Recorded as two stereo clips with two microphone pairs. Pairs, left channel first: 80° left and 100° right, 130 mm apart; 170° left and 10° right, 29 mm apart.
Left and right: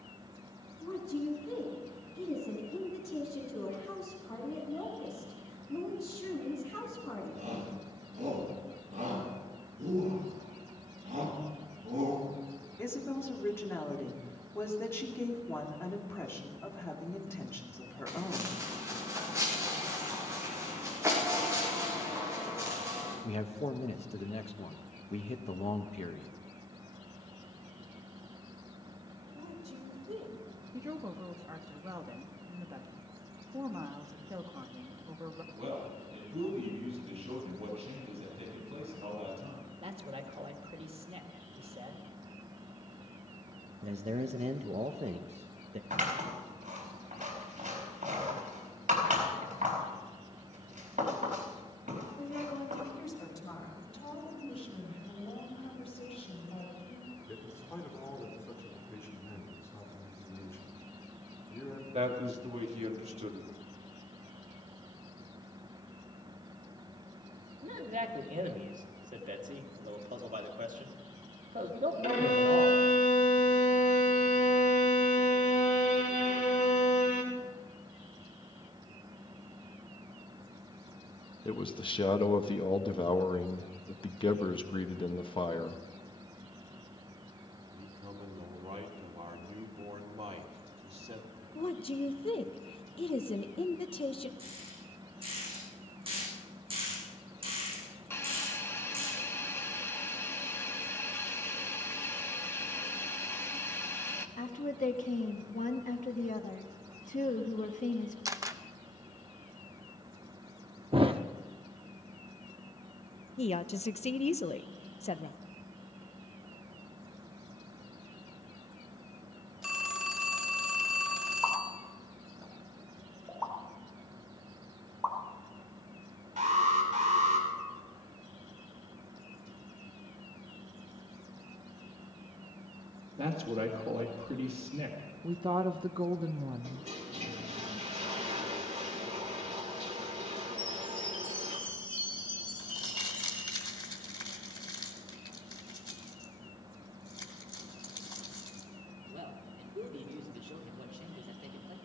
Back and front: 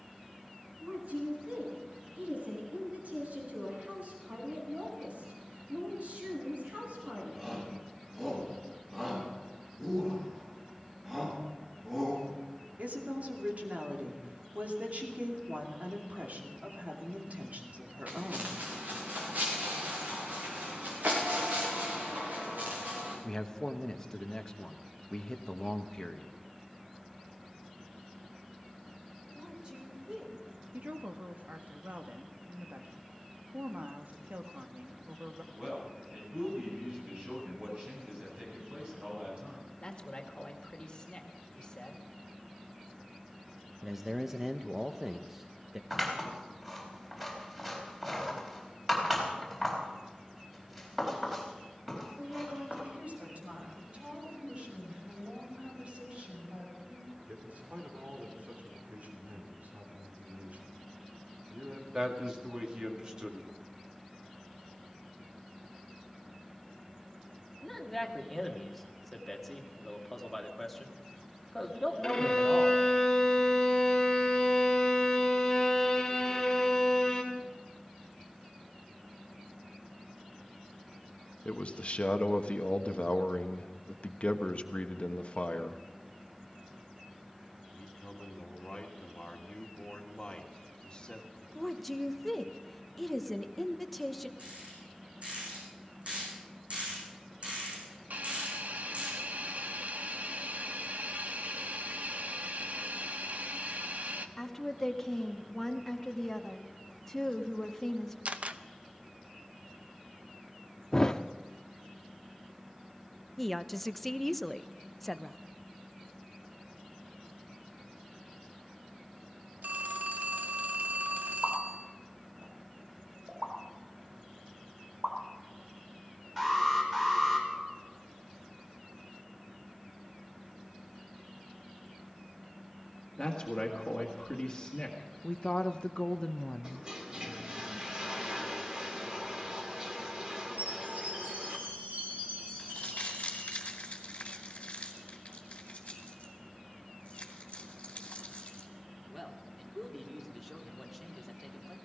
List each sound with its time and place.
0.8 s a woman speaking: 15° left, 9.5 m
7.3 s a shout: 80° right, 8 m
12.8 s a woman speaking: 10° left, 2.5 m
18.1 s footsteps: 30° right, 5 m
23.2 s a man speaking: 100° left, 1.2 m
29.3 s a woman speaking: 70° right, 3.5 m
30.7 s a woman speaking: 35° right, 1.3 m
35.5 s a man speaking: 60° right, 9 m
39.8 s a man speaking: 135° right, 2.0 m
43.8 s a man speaking: 85° right, 0.7 m
45.9 s scissors: 95° right, 4 m
52.2 s a woman speaking: 20° left, 6.5 m
53.8 s a woman speaking: 35° left, 6 m
57.3 s a man speaking: 10° left, 3 m
61.9 s a man speaking: 70° right, 2 m
67.6 s a man speaking: 105° right, 1.8 m
72.0 s a violin: 90° left, 2.5 m
81.5 s a man speaking: 125° left, 1.0 m
87.7 s a man speaking: 130° right, 1.9 m
91.5 s a woman speaking: 80° left, 1.0 m
94.4 s a rattle: 55° right, 9 m
98.1 s a hiss: 10° left, 0.9 m
104.4 s a woman speaking: 90° left, 1.4 m
108.2 s a camera shutter: 35° right, 0.6 m
110.9 s a thud: 130° right, 0.6 m
113.4 s a woman speaking: 85° left, 0.5 m
119.6 s a phone ringing: 10° right, 1.4 m
121.4 s a pop: 10° right, 2.5 m
126.4 s an alarm: 85° right, 4.5 m
133.2 s a man speaking: 135° right, 1.7 m
135.2 s a woman speaking: 140° right, 0.6 m
136.6 s a toilet flushing: 70° right, 2.5 m
140.6 s a chime: straight ahead, 4 m
142.6 s crumpling: 130° left, 2.5 m
149.1 s a man speaking: 95° right, 2 m